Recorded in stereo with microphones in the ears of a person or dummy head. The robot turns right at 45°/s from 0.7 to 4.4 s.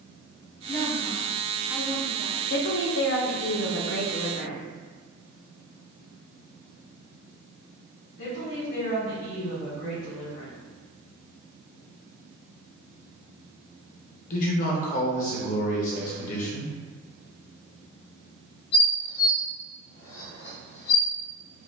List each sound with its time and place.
0.7 s a woman speaking: 145° left, 0.9 m; by 2.5 s 135° right, 0.9 m
2.5 s a woman speaking: 50° left, 0.6 m; by 4.6 s 135° left, 0.6 m
8.2 s a woman speaking: 75° left (ahead or behind), 1.9 m
14.3 s a man speaking: 45° left (ahead or behind), 1.0 m
18.7 s dishes clattering: 65° left (ahead or behind), 1.8 m